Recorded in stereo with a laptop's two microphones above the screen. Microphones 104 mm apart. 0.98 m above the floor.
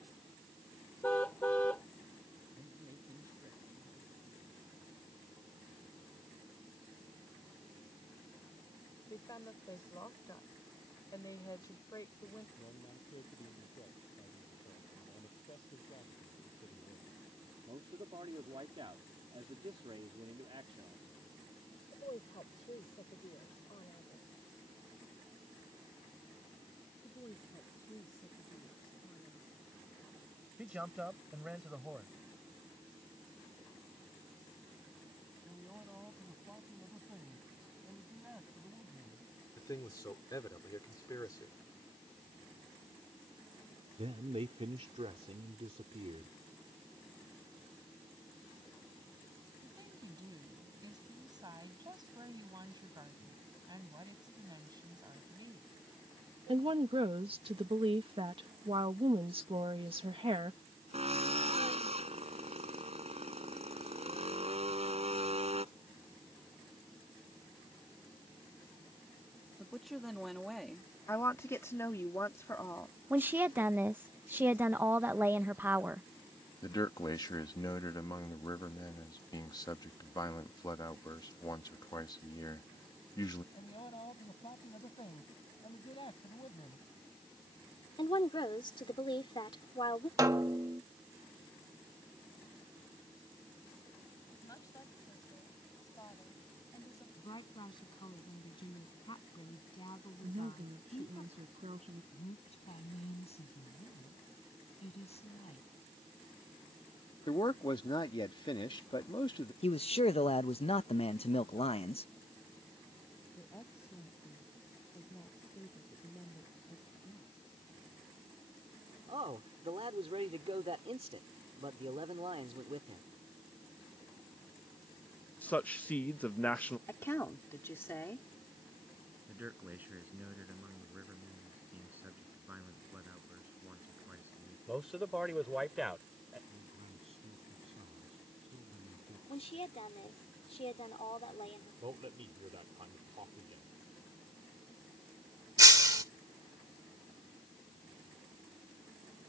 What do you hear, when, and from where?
1.0 s a car horn: 15° left (ahead or behind)
2.5 s a man speaking: 30° right (ahead or behind)
9.1 s a woman speaking: 35° left (ahead or behind)
12.6 s a man speaking: 55° left (ahead or behind)
17.7 s a man speaking: 60° right (ahead or behind)
21.9 s a woman speaking: 60° left (ahead or behind)
27.0 s a woman speaking: 30° left (ahead or behind)
30.6 s a man speaking: 10° right (ahead or behind)
35.4 s a man speaking: 10° right (ahead or behind)
39.6 s a man speaking: 35° left (ahead or behind)
44.0 s a man speaking: 80° right
49.6 s a woman speaking: 40° right (ahead or behind)
56.5 s a woman speaking: 60° right (ahead or behind)
60.9 s a drill: 85° right
69.6 s a woman speaking: centre (ahead or behind)
71.1 s a woman speaking: 25° left (ahead or behind)
73.1 s a woman speaking: 20° right (ahead or behind)
76.6 s a man speaking: 40° left (ahead or behind)
83.5 s a man speaking: 60° left (ahead or behind)
88.0 s a woman speaking: 50° left (ahead or behind)
90.2 s a snare drum: 35° right (ahead or behind)
94.3 s a woman speaking: 35° left (ahead or behind)
97.2 s a woman speaking: 50° left (ahead or behind)
100.2 s a woman speaking: 85° right
102.1 s a woman speaking: 85° left
107.3 s a man speaking: 50° left (ahead or behind)
109.6 s a man speaking: 70° left (ahead or behind)
113.4 s a woman speaking: 25° left (ahead or behind)
119.1 s a man speaking: 70° right (ahead or behind)
125.4 s a man speaking: 15° left (ahead or behind)
126.9 s a woman speaking: 25° left (ahead or behind)
129.3 s a man speaking: 20° right (ahead or behind)
134.7 s a man speaking: 5° right (ahead or behind)
136.5 s a man speaking: 85° right
139.3 s a woman speaking: 75° left (ahead or behind)
141.8 s a man speaking: 75° right (ahead or behind)
145.6 s breaking glass: 35° right (ahead or behind)